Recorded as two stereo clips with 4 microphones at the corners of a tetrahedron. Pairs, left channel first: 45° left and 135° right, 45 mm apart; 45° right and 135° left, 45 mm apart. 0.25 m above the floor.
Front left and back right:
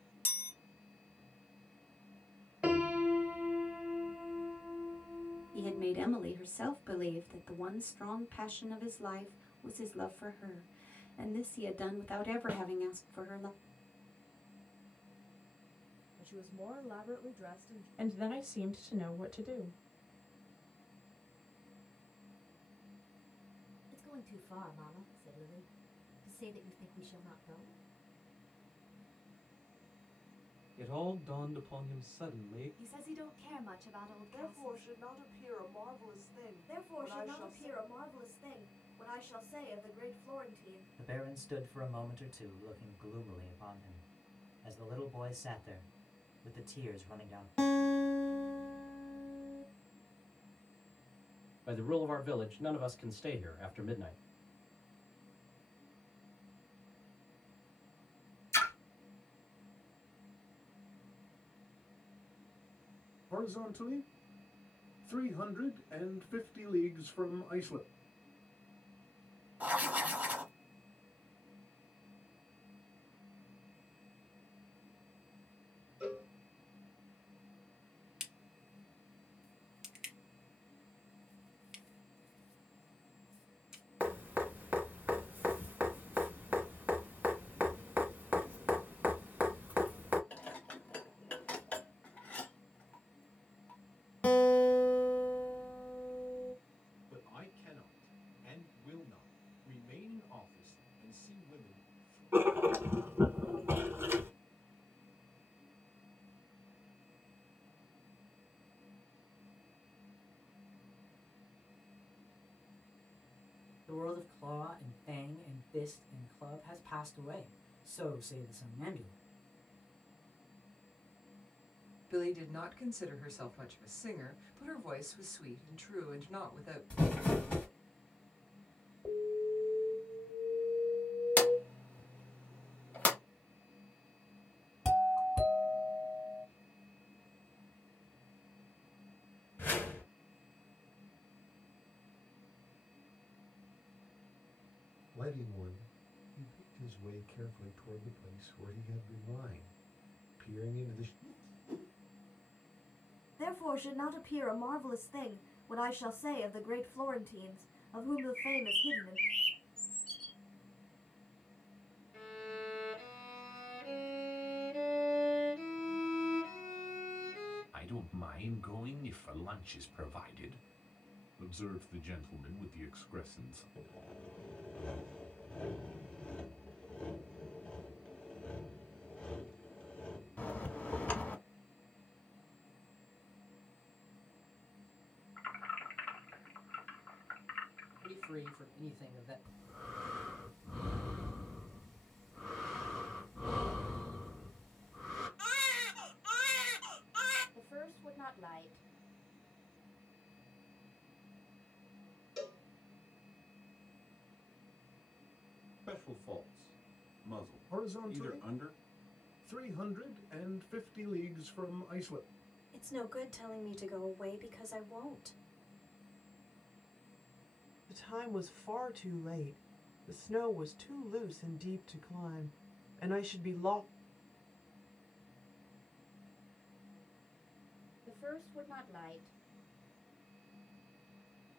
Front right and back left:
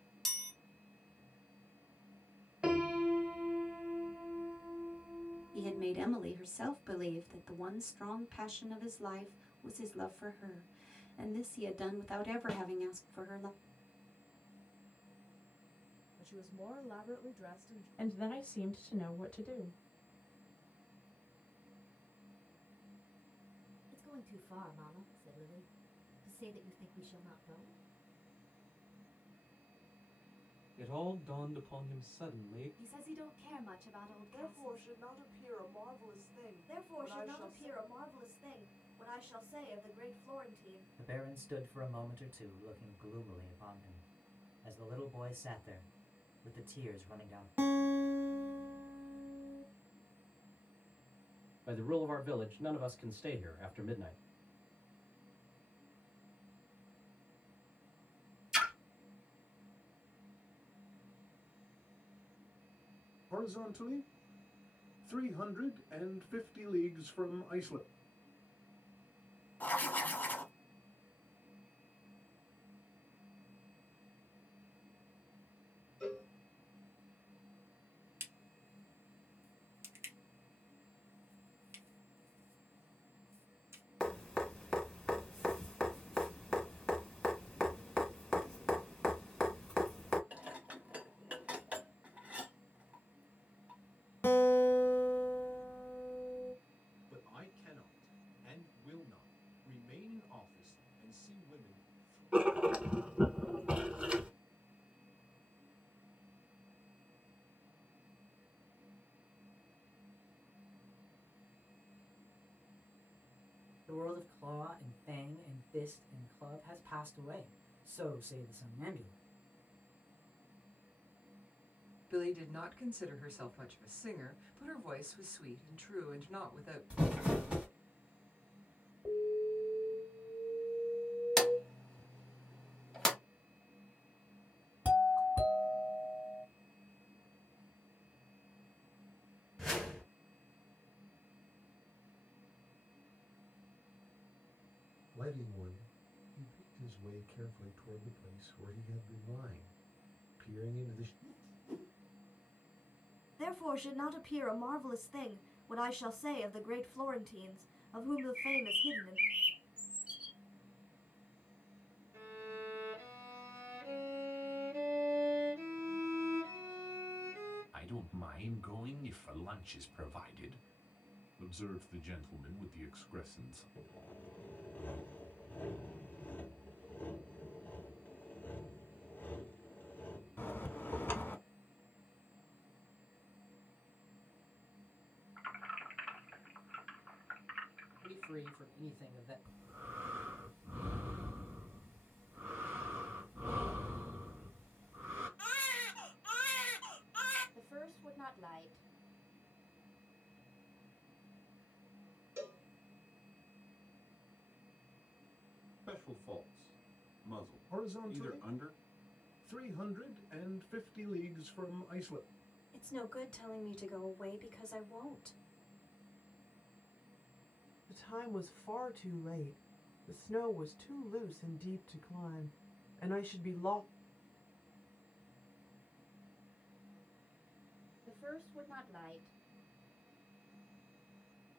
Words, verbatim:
He had made Emily herself believe that the one strong passion of his life was his love for her, and this he had done without ever having asked for her love. She was more elaborately dressed, and, and then I seemed to know what to do. It's going too far, Mama, said Lily, to say that you think we shall not go. It all dawned upon him suddenly. He says he don't care much about old castles. Therefore should not appear a marvelous thing. Therefore should not appear a marvelous thing what I shall say of the great Florentine. The Baron stood for a moment or two, looking gloomily upon him, as the little boy sat there, with the tears running down. By the rule of our village, none of us can stay here after midnight. Horizontally, three hundred fifty leagues from Iceland. The world of claw and fang and fist and club has passed away, so say the somnambula. Billy did not consider herself much of a singer, but her voice was sweet and true and not without... Lighting one, he picked his way carefully toward the place where he had been lying, peering into the... Sh Therefore should not appear a marvelous thing what I shall say of the great Florentines, of whom the fame is hidden in... I don't mind going if a lunch is provided, observed the gentleman with the excrescence. Pretty free from anything of that. The first would not light. Special faults. Muzzle. Horizontally. Either under. three hundred fifty leagues from Iceland. It's no good telling me to go away because I won't. The time was far too late. The snow was too loose and deep to climb, and I should be locked. The first would not light.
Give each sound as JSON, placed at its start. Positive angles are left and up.
{"t": 0.2, "sound": "a chime", "azimuth_deg": 35, "distance_m": 0.7}
{"t": 2.6, "sound": "a piano", "azimuth_deg": 180, "distance_m": 0.7}
{"t": 5.5, "sound": "a woman speaking", "azimuth_deg": 65, "distance_m": 1.2}
{"t": 12.5, "sound": "a snare drum", "azimuth_deg": -130, "distance_m": 0.6}
{"t": 16.2, "sound": "a woman speaking", "azimuth_deg": -150, "distance_m": 1.1}
{"t": 18.0, "sound": "a woman speaking", "azimuth_deg": -65, "distance_m": 1.0}
{"t": 23.9, "sound": "a woman speaking", "azimuth_deg": 135, "distance_m": 2.0}
{"t": 30.8, "sound": "a man speaking", "azimuth_deg": 180, "distance_m": 1.0}
{"t": 32.8, "sound": "a woman speaking", "azimuth_deg": 135, "distance_m": 1.6}
{"t": 34.3, "sound": "a woman speaking", "azimuth_deg": 150, "distance_m": 1.8}
{"t": 36.7, "sound": "a woman speaking", "azimuth_deg": 95, "distance_m": 1.4}
{"t": 41.0, "sound": "a man speaking", "azimuth_deg": 145, "distance_m": 1.5}
{"t": 47.6, "sound": "a guitar", "azimuth_deg": 115, "distance_m": 0.7}
{"t": 51.7, "sound": "a man speaking", "azimuth_deg": 145, "distance_m": 1.2}
{"t": 58.5, "sound": "a splash", "azimuth_deg": 60, "distance_m": 0.7}
{"t": 63.3, "sound": "a man speaking", "azimuth_deg": 65, "distance_m": 1.1}
{"t": 69.6, "sound": "writing", "azimuth_deg": -85, "distance_m": 0.6}
{"t": 76.0, "sound": "a cowbell", "azimuth_deg": -95, "distance_m": 1.5}
{"t": 78.2, "sound": "a crack", "azimuth_deg": 145, "distance_m": 0.8}
{"t": 84.0, "sound": "dripping", "azimuth_deg": -120, "distance_m": 1.0}
{"t": 90.3, "sound": "dishes clattering", "azimuth_deg": 95, "distance_m": 0.8}
{"t": 94.2, "sound": "a guitar", "azimuth_deg": -10, "distance_m": 0.6}
{"t": 97.1, "sound": "a man speaking", "azimuth_deg": 75, "distance_m": 1.8}
{"t": 102.3, "sound": "writing", "azimuth_deg": -165, "distance_m": 0.7}
{"t": 113.9, "sound": "a man speaking", "azimuth_deg": 140, "distance_m": 1.6}
{"t": 122.1, "sound": "a woman speaking", "azimuth_deg": 130, "distance_m": 1.6}
{"t": 126.9, "sound": "crumpling", "azimuth_deg": 90, "distance_m": 1.7}
{"t": 129.1, "sound": "an alarm", "azimuth_deg": 135, "distance_m": 2.5}
{"t": 131.4, "sound": "a drawer", "azimuth_deg": 25, "distance_m": 0.8}
{"t": 134.8, "sound": "a doorbell", "azimuth_deg": 135, "distance_m": 2.5}
{"t": 139.6, "sound": "a whoosh", "azimuth_deg": 45, "distance_m": 1.8}
{"t": 145.1, "sound": "a man speaking", "azimuth_deg": 135, "distance_m": 1.7}
{"t": 151.2, "sound": "a whoosh", "azimuth_deg": 165, "distance_m": 1.5}
{"t": 153.4, "sound": "a woman speaking", "azimuth_deg": 50, "distance_m": 1.5}
{"t": 158.2, "sound": "a bird", "azimuth_deg": 110, "distance_m": 0.6}
{"t": 162.1, "sound": "a violin", "azimuth_deg": 135, "distance_m": 1.0}
{"t": 167.7, "sound": "a man speaking", "azimuth_deg": 55, "distance_m": 0.9}
{"t": 173.8, "sound": "sawing", "azimuth_deg": -15, "distance_m": 0.5}
{"t": 180.4, "sound": "a bell", "azimuth_deg": -10, "distance_m": 0.6}
{"t": 185.4, "sound": "keys jangling", "azimuth_deg": 65, "distance_m": 0.9}
{"t": 188.0, "sound": "a man speaking", "azimuth_deg": 145, "distance_m": 1.8}
{"t": 189.4, "sound": "breathing", "azimuth_deg": 130, "distance_m": 2.0}
{"t": 195.4, "sound": "a baby crying", "azimuth_deg": -15, "distance_m": 0.6}
{"t": 197.6, "sound": "a woman speaking", "azimuth_deg": 50, "distance_m": 1.5}
{"t": 202.4, "sound": "a cowbell", "azimuth_deg": 130, "distance_m": 1.2}
{"t": 205.9, "sound": "a man speaking", "azimuth_deg": 165, "distance_m": 1.6}
{"t": 207.7, "sound": "a man speaking", "azimuth_deg": 160, "distance_m": 1.2}
{"t": 212.7, "sound": "a woman speaking", "azimuth_deg": -40, "distance_m": 1.0}
{"t": 217.9, "sound": "a woman speaking", "azimuth_deg": -45, "distance_m": 1.2}
{"t": 228.1, "sound": "a woman speaking", "azimuth_deg": 155, "distance_m": 1.3}